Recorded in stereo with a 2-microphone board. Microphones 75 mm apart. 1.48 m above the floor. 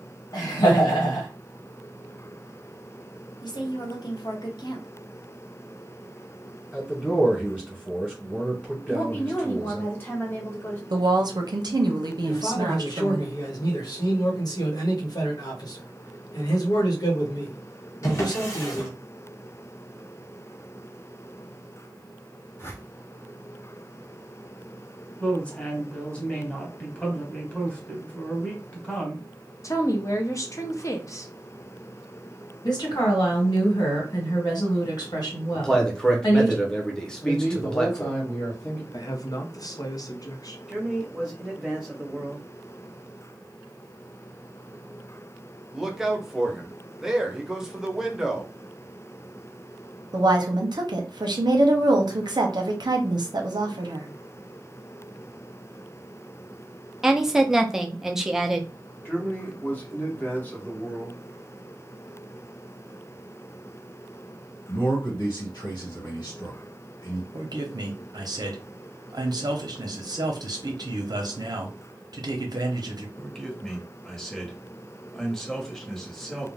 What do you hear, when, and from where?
0.3 s laughter: 65° left (ahead or behind), 1.5 m
3.4 s a woman speaking: 70° left (ahead or behind), 0.9 m
6.7 s a man speaking: centre (ahead or behind), 1.1 m
8.9 s a woman speaking: 30° left (ahead or behind), 1.3 m
10.9 s a woman speaking: 70° right (ahead or behind), 0.6 m
12.2 s a man speaking: 65° left (ahead or behind), 1.0 m
18.0 s a drawer: 40° left (ahead or behind), 1.1 m
22.6 s a whoosh: 35° left (ahead or behind), 0.7 m
25.2 s a woman speaking: 15° left (ahead or behind), 1.2 m
29.6 s a woman speaking: 40° left (ahead or behind), 0.6 m
32.6 s a woman speaking: 65° left (ahead or behind), 1.5 m
35.5 s a man speaking: 5° left (ahead or behind), 0.8 m
37.2 s a man speaking: 45° left (ahead or behind), 1.1 m
38.9 s a man speaking: 55° left (ahead or behind), 0.6 m
40.7 s a man speaking: 10° right (ahead or behind), 0.8 m
45.7 s a man speaking: 5° right (ahead or behind), 0.7 m
50.1 s a woman speaking: 70° right (ahead or behind), 0.7 m
57.0 s a woman speaking: 5° right (ahead or behind), 0.5 m
59.0 s a man speaking: 25° left (ahead or behind), 0.8 m
64.7 s a man speaking: 70° left (ahead or behind), 1.5 m
67.3 s a man speaking: 60° right (ahead or behind), 0.8 m
73.2 s a man speaking: 10° left (ahead or behind), 1.0 m